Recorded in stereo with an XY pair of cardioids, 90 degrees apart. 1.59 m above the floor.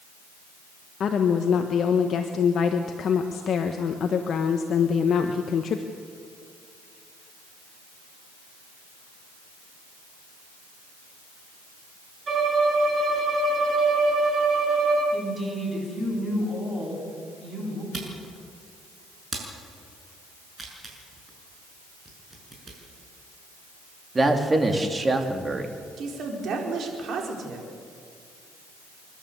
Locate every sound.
1.0 s a woman speaking: 65° left, 1.3 m
12.3 s a violin: 45° right, 7 m
15.1 s a woman speaking: 25° right, 10 m
17.9 s a camera shutter: 40° right, 6.5 m
24.1 s a man speaking: 30° right, 3 m
26.0 s a woman speaking: 65° right, 4.5 m